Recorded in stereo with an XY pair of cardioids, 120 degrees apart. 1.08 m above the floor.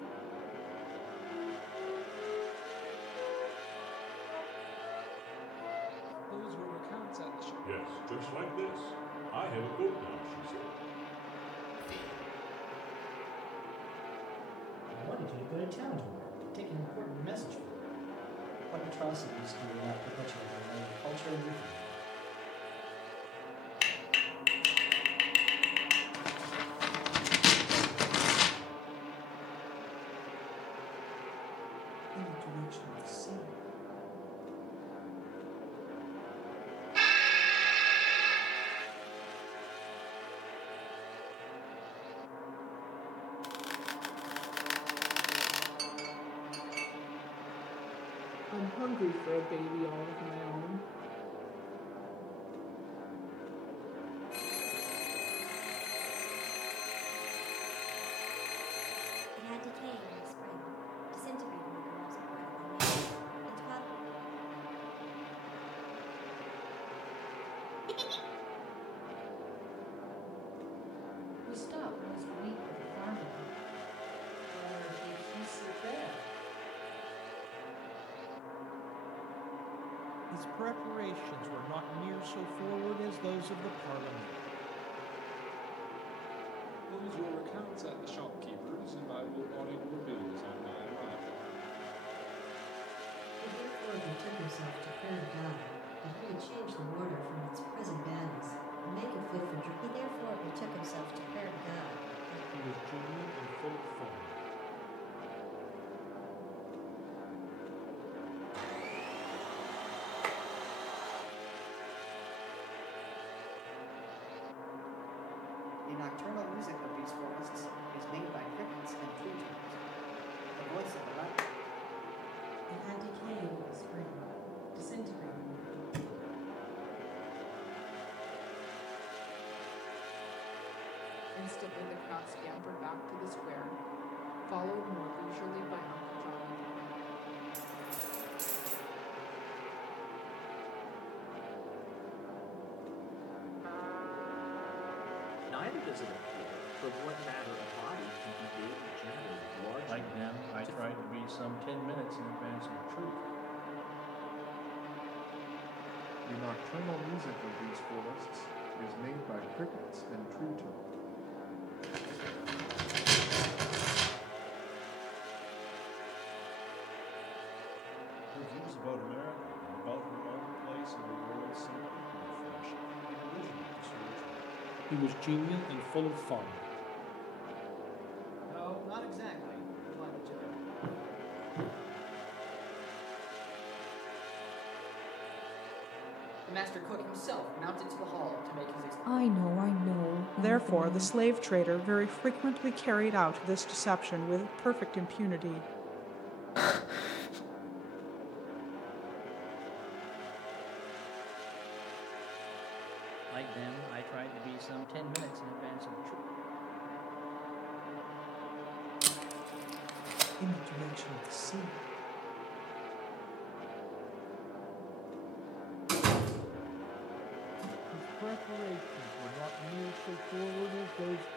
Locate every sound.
1.3 s a flute: 45° left, 1.0 m
6.3 s a man speaking: 45° left, 1.4 m
7.6 s a man speaking: 70° right, 3 m
11.8 s whispering: 70° left, 1.8 m
14.9 s a man speaking: 60° right, 3.5 m
18.7 s a man speaking: 45° right, 2 m
23.8 s a clap: 65° left, 1.8 m
26.1 s tearing paper: 55° left, 1.0 m
32.1 s a man speaking: 50° right, 2.5 m
37.0 s an alarm: 60° right, 2 m
43.4 s a squeak: 25° left, 0.6 m
45.8 s a clink: 55° right, 2.5 m
48.5 s a woman speaking: 10° left, 1.0 m
54.3 s a phone ringing: 65° left, 1.1 m
59.4 s a woman speaking: 65° right, 2.0 m
62.8 s a gunshot: 65° right, 3.5 m
67.9 s a giggle: 20° right, 1.2 m
71.5 s a woman speaking: 50° right, 2.5 m
74.5 s a woman speaking: 55° right, 2.5 m
80.3 s a man speaking: 70° right, 0.6 m
86.9 s a man speaking: 50° right, 1.4 m
93.4 s a woman speaking: 60° right, 4 m
99.8 s a woman speaking: 50° right, 2.0 m
102.5 s a man speaking: straight ahead, 1.0 m
108.5 s a blender: 70° right, 2.5 m
110.2 s a clap: 65° right, 2.5 m
115.9 s a man speaking: 65° right, 2.5 m
121.4 s a clap: 55° left, 0.9 m
122.7 s a woman speaking: 65° right, 4.5 m
125.9 s a thud: 60° right, 2.5 m
131.3 s a woman speaking: 60° left, 1.4 m
137.5 s a dropped coin: 70° right, 3 m
143.6 s a trumpet: 45° right, 2 m
145.5 s a man speaking: 60° left, 1.3 m
149.9 s a man speaking: 40° right, 1.8 m
156.3 s a man speaking: 25° right, 1.0 m
161.8 s tearing paper: 55° right, 2.5 m
168.3 s a man speaking: 45° left, 1.4 m
174.9 s a man speaking: 55° left, 1.1 m
178.5 s a man speaking: 50° right, 2.5 m
180.8 s footsteps: 60° right, 3.5 m
186.5 s a man speaking: 60° right, 2.5 m
189.1 s a woman speaking: 45° left, 0.9 m
190.4 s a woman speaking: 20° right, 0.5 m
196.6 s breathing: 65° left, 0.7 m
203.3 s a man speaking: 55° right, 0.8 m
205.2 s a finger snap: 30° right, 1.1 m
209.0 s tape being pulled: 50° right, 1.0 m
210.4 s a man speaking: 50° right, 1.0 m
215.9 s a door slam: 55° right, 3 m
217.9 s a man speaking: 5° left, 0.6 m